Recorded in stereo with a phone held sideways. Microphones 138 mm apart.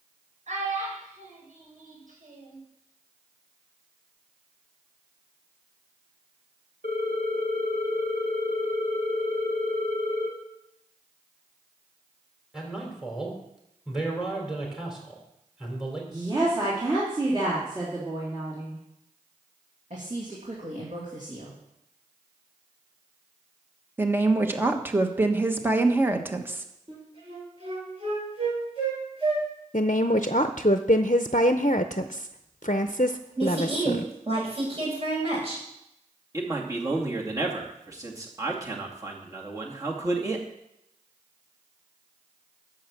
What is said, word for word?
I actually need to. At nightfall, they arrived at a castle, and the lake. Yes, I can see that, said the boy, nodding. I seized it quickly and broke the seal. The name which ought to have been his by inheritance. The name which ought to have been his by inheritance. Francis Levison. Like the kids very much. It might be lonelier than ever, for since I cannot find another one, how could it?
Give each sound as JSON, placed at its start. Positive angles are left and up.
{"t": 0.5, "sound": "a child speaking", "side_deg": -60, "distance_m": 5.5}
{"t": 6.8, "sound": "a ringtone", "side_deg": -70, "distance_m": 2.0}
{"t": 12.5, "sound": "a man speaking", "side_deg": -5, "distance_m": 4.0}
{"t": 16.1, "sound": "a woman speaking", "side_deg": -30, "distance_m": 3.0}
{"t": 19.9, "sound": "a woman speaking", "side_deg": -60, "distance_m": 2.5}
{"t": 24.0, "sound": "a woman speaking", "side_deg": -15, "distance_m": 1.2}
{"t": 26.9, "sound": "a flute", "side_deg": -40, "distance_m": 6.5}
{"t": 29.7, "sound": "a woman speaking", "side_deg": 60, "distance_m": 0.6}
{"t": 33.4, "sound": "a woman speaking", "side_deg": -45, "distance_m": 6.0}
{"t": 36.3, "sound": "a man speaking", "side_deg": -25, "distance_m": 2.5}